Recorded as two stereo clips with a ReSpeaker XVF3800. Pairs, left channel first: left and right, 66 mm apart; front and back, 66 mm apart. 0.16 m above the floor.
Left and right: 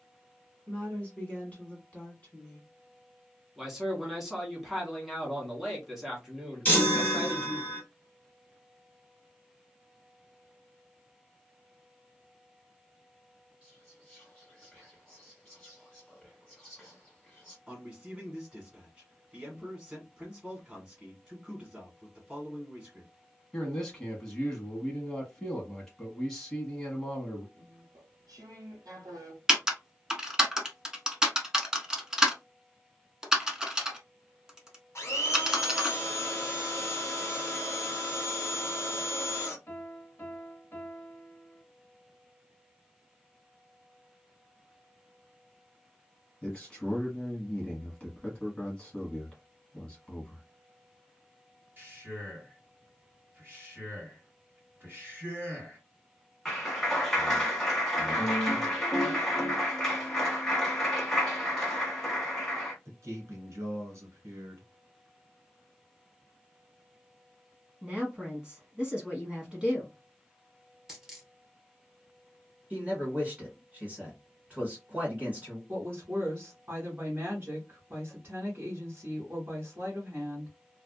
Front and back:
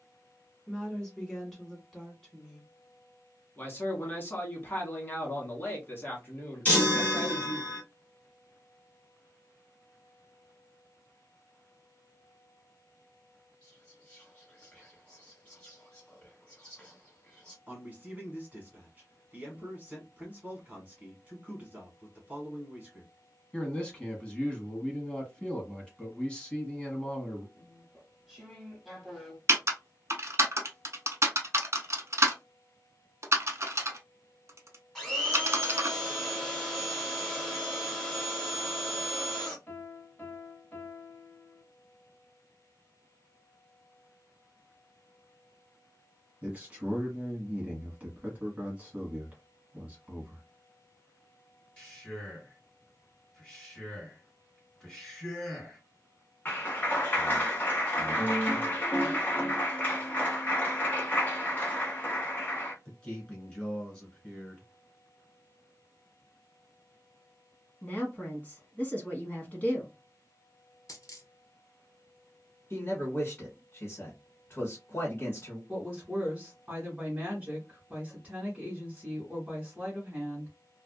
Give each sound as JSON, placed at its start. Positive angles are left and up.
{"t": 0.7, "sound": "a woman speaking", "azimuth_deg": 75, "distance_m": 1.4}
{"t": 3.6, "sound": "a man speaking", "azimuth_deg": -5, "distance_m": 1.3}
{"t": 6.7, "sound": "a chime", "azimuth_deg": 45, "distance_m": 1.9}
{"t": 13.6, "sound": "whispering", "azimuth_deg": 40, "distance_m": 1.4}
{"t": 17.7, "sound": "a man speaking", "azimuth_deg": -150, "distance_m": 1.4}
{"t": 23.5, "sound": "a man speaking", "azimuth_deg": 25, "distance_m": 1.1}
{"t": 27.6, "sound": "chewing", "azimuth_deg": -85, "distance_m": 1.2}
{"t": 29.5, "sound": "typing on a keyboard", "azimuth_deg": -165, "distance_m": 0.6}
{"t": 35.0, "sound": "a blender", "azimuth_deg": 85, "distance_m": 1.1}
{"t": 39.7, "sound": "a piano", "azimuth_deg": 45, "distance_m": 1.1}
{"t": 46.4, "sound": "a man speaking", "azimuth_deg": 145, "distance_m": 1.4}
{"t": 51.8, "sound": "a man speaking", "azimuth_deg": -65, "distance_m": 2.0}
{"t": 56.5, "sound": "a clap", "azimuth_deg": 15, "distance_m": 1.0}
{"t": 62.9, "sound": "a man speaking", "azimuth_deg": -70, "distance_m": 1.6}
{"t": 67.8, "sound": "a woman speaking", "azimuth_deg": -30, "distance_m": 1.1}
{"t": 70.9, "sound": "a dropped coin", "azimuth_deg": -5, "distance_m": 1.4}
{"t": 72.7, "sound": "a man speaking", "azimuth_deg": -30, "distance_m": 1.4}
{"t": 75.7, "sound": "a woman speaking", "azimuth_deg": -120, "distance_m": 1.2}